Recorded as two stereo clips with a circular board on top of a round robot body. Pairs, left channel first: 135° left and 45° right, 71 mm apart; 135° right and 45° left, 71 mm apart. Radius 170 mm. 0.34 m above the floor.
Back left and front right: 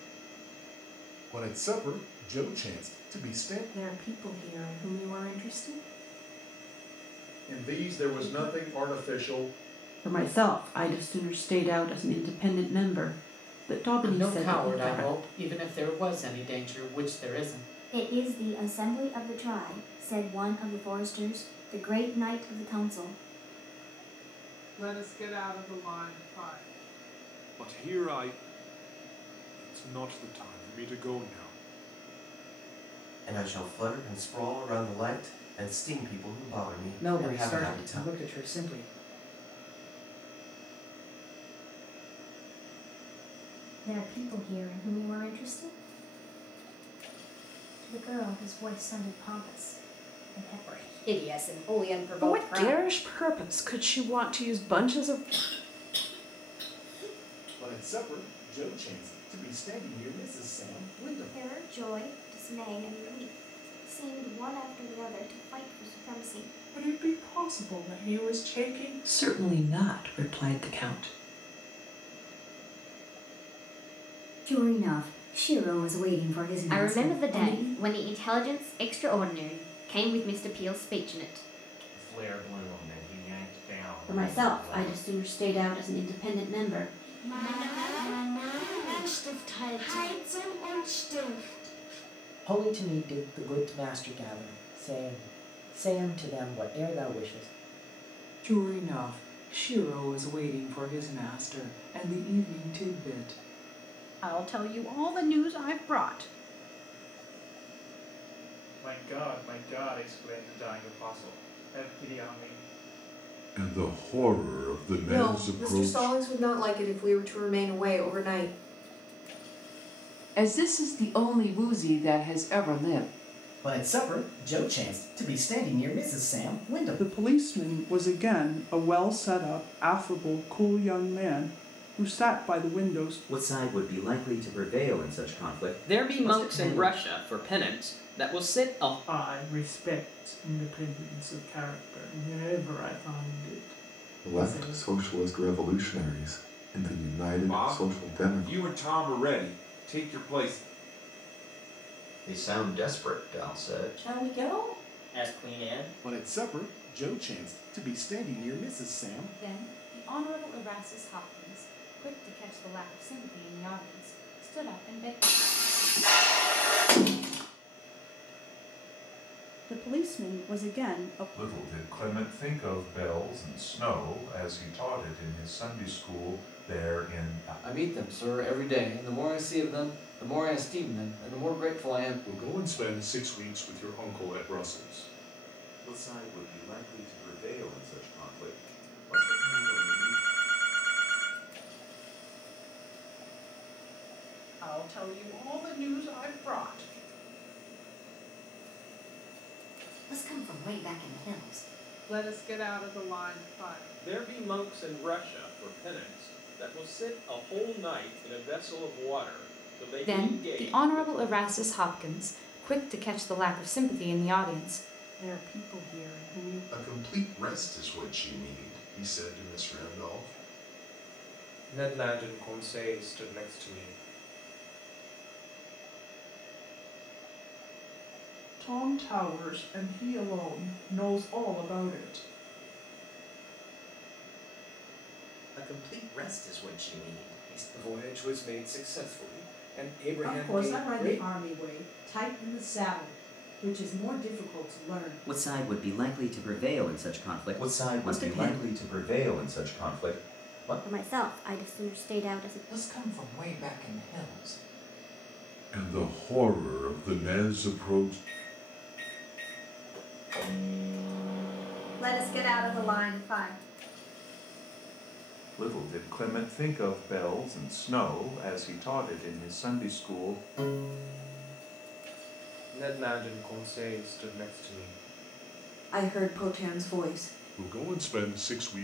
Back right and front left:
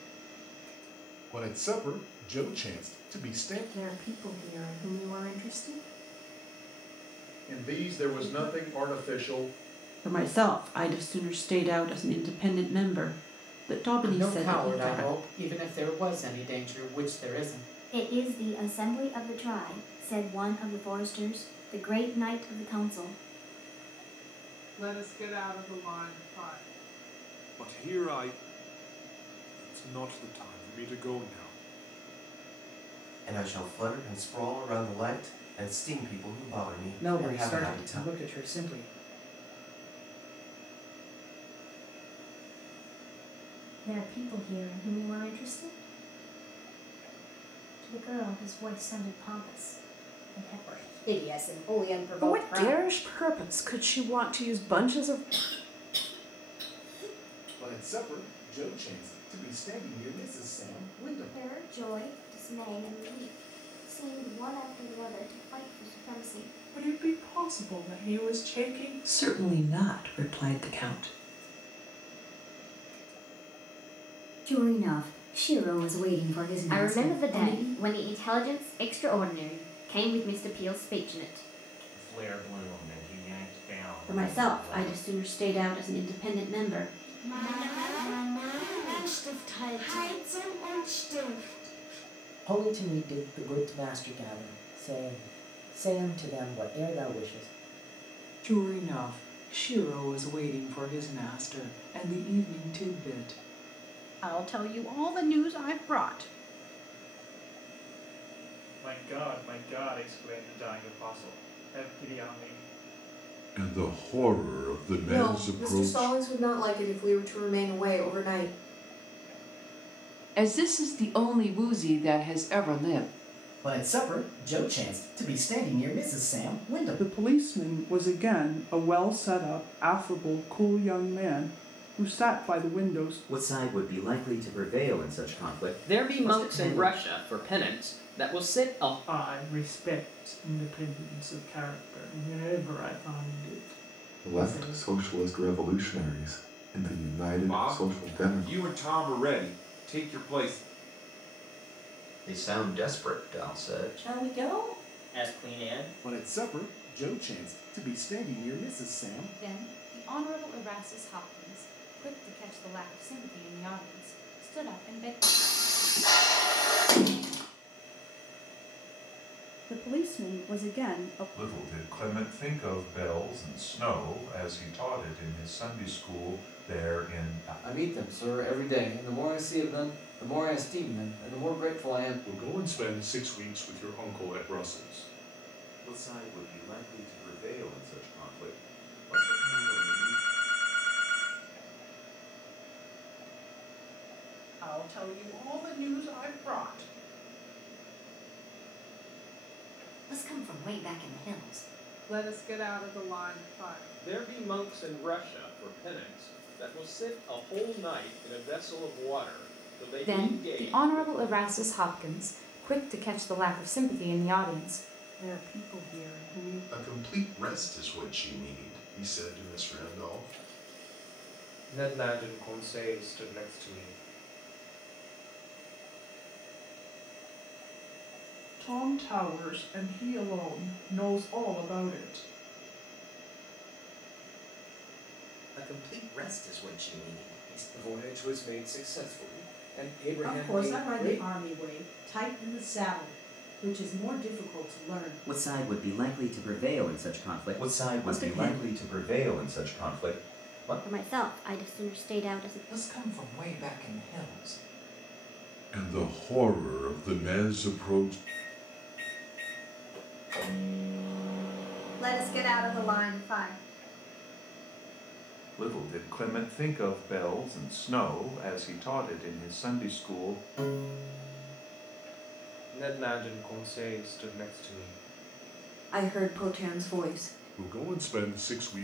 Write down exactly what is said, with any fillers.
When at supper, Joe chanced to be standing. There are people here in whom you are interested. In these there was nothing artificial. For myself, I'd as sooner stayed out as an independent member. But Daubeny no said coward, I hope, even if there was any danger, which there isn't. It is the assembly of the tribe, said one of the foresters, the great knight of the council. Let us get out of the line of fire. But here I... It's not the time for me to go now. And I shall flutter and sprawl around the light and sting people who bother me. Melbury started and looked at her simply. There are people here in whom you are interested? To the girl, his voice sounded pompous and peppery. Hideous and wholly unprovoked. For what garish purpose could she want to use bunches of... But at supper, Joe chanced to be standing near Missus Sam Wyndham. Terror, joy, dismay, and relief seemed one after the other to fight for supremacy. Would it be possible that he was taking... Certainly not, replied the Count. Sure enough, Shiro was waiting for his announcement. I remember the day when the intelligence extraordinary came with Mister Peel's speech in it. A flare bloomed and he yanked down. For myself, I'd as sooner stayed out as an independent member. Holy to me did the good master gather, saying, say unto them whate'er thou wishest. Sure enough, Shiro was waiting for his master, and the evening tidbit. I'll tell you all the news I've brought. My God, my God, exclaimed the dying apostle. Have pity on me. And the horror of the man's no, approach. Mister Stallings would not like it if we were to remain away overnight. As this is the only woozy that has ever lived. But at supper, Joe chanced to be standing near Missus Sam Wyndham. The policeman was again a well-set-up, affable, cool young man who sat by the windows. What side would be likely to prevail in such conflict? There be monks in Russia, for penance, that will sit off. I respect independence of character wherever I find it. Left socialist revolutionaries in the United Bob, Social Democrats. You and Tom are ready. Take your place. They sound desperate, Dal said. Shall we go? asked Queen Anne. When at supper, Joe chanced to be standing near Missus Sam. Then the Honorable Erastus Hopkins, quick to catch the lack of sympathy in the audience, stood up and begged. The policeman was again a... Little did Clement think of bells and snow as he taught it in his Sunday school there in... I meet them, sir, every day, and the more I see of them, the more I esteem them, and the more grateful I am. We'll go and spend six weeks with your uncle at Brussels. What side would be likely to prevail in such conflict? What's the I'll tell you all the news I've brought. Let's come from way back in the hills. Let us get out of the line of fire. There be monks in Russia, for penance, that will sit a whole night in a vessel of water. They then, the Honorable Erastus Hopkins, quick to catch the lack of sympathy in the audience. There are people here who... A complete rest is what you need, he said to Miss Randolph. Ned Land and Conseil stood next to me. Tom Towers, and he alone, knows all about it. A complete rest is what you need. The voyage was made successfully, and Abraham... Of course, I ride the army way, tight in the saddle, which is more difficult to learn. What side would be likely to prevail in such conflict? What side would be likely to prevail in such conflict? What? For myself, I'd as sooner stayed out as a... Let's come from way back in the hills. And the horror of the man's approach... Let us get out of the line of fire. Little did Clement think of bells and snow as he taught it in his Sunday school. Ned Land and Conseil stood next to me. I heard Potan's voice. We'll go and spend six weeks.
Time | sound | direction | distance
1.3 | a man speaking | 25° right | 1.1 m
3.7 | a woman speaking | 70° left | 1.8 m
7.5 | a man speaking | 155° left | 2 m
10.1 | a woman speaking | 125° left | 0.8 m
14.0 | a man speaking | 75° left | 1.5 m
17.9 | a woman speaking | 70° right | 1.2 m
24.8 | a woman speaking | 85° left | 2.5 m
27.6 | a man speaking | 100° right | 0.9 m
33.3 | a man speaking | 130° left | 3 m
37.0 | a man speaking | 90° left | 1.3 m
43.9 | a woman speaking | 90° left | 2 m
50.7 | a woman speaking | 135° right | 1.3 m
52.2 | a woman speaking | 25° left | 0.9 m
55.3 | a cough | 85° left | 2.5 m
57.6 | a man speaking | 150° left | 1.8 m
61.3 | a woman speaking | 135° right | 1.5 m
66.7 | a woman speaking | 95° left | 2.5 m
69.0 | a woman speaking | 170° right | 1.4 m
74.5 | a woman speaking | 175° left | 1.7 m
76.7 | a woman speaking | 150° right | 0.9 m
81.9 | a man speaking | 150° left | 2 m
84.1 | a woman speaking | 130° left | 1.4 m
87.0 | a cupboard door | 80° left | 1.5 m
92.5 | a man speaking | 50° left | 1.1 m
98.4 | a woman speaking | 80° right | 1.2 m
104.2 | a woman speaking | 170° left | 0.8 m
108.8 | a man speaking | 100° left | 2 m
113.6 | a man speaking | 15° right | 0.9 m
115.1 | a woman speaking | 150° right | 1.7 m
120.4 | a woman speaking | 120° left | 1.0 m
123.6 | a man speaking | 100° left | 2.5 m
127.0 | a woman speaking | 55° left | 0.9 m
133.3 | a man speaking | 75° left | 2 m
135.9 | a man speaking | 35° left | 0.9 m
139.1 | a woman speaking | 165° left | 1.7 m
144.2 | a man speaking | 100° left | 1.6 m
147.5 | a man speaking | 135° left | 1.3 m
152.3 | a man speaking | 140° left | 2 m
154.0 | a man speaking | 125° left | 2.5 m
156.0 | a man speaking | 120° right | 0.9 m
159.4 | a woman speaking | 125° left | 1.6 m
165.2 | a pop | 160° right | 0.8 m
169.7 | a woman speaking | 130° right | 0.8 m
171.3 | a man speaking | 130° left | 3 m
177.6 | a man speaking | 150° right | 1.7 m
182.2 | a man speaking | 110° left | 1.9 m
185.8 | a man speaking | 90° left | 1.9 m
189.1 | a phone ringing | 175° right | 1.5 m
194.6 | a woman speaking | 85° left | 1.7 m
200.1 | a woman speaking | 120° left | 1.9 m
202.1 | a woman speaking | 65° left | 0.9 m
204.0 | a man speaking | 165° right | 1.6 m
210.1 | a woman speaking | 55° left | 1.0 m
215.2 | a woman speaking | 160° right | 1.1 m
216.7 | a man speaking | 125° left | 2.5 m
221.7 | a man speaking | 125° right | 1.5 m
228.6 | a woman speaking | 105° left | 2.0 m
235.6 | a man speaking | 90° left | 1.5 m
237.7 | a man speaking | 165° right | 1.6 m
240.2 | a woman speaking | 130° left | 1.7 m
245.3 | a man speaking | 40° left | 1.4 m
247.6 | a man speaking | 110° left | 3 m
250.8 | a woman speaking | 15° right | 0.9 m
252.7 | a woman speaking | 125° left | 3 m
255.7 | a man speaking | 65° right | 1.3 m
258.3 | a microwave | 90° left | 2 m
262.0 | a woman speaking | straight behind | 1.5 m
265.6 | a man speaking | 160° left | 1.1 m
270.6 | a piano | 150° left | 1.9 m
272.7 | a man speaking | 80° right | 1.0 m
275.9 | a woman speaking | 105° left | 1.2 m
277.6 | a man speaking | 30° left | 0.9 m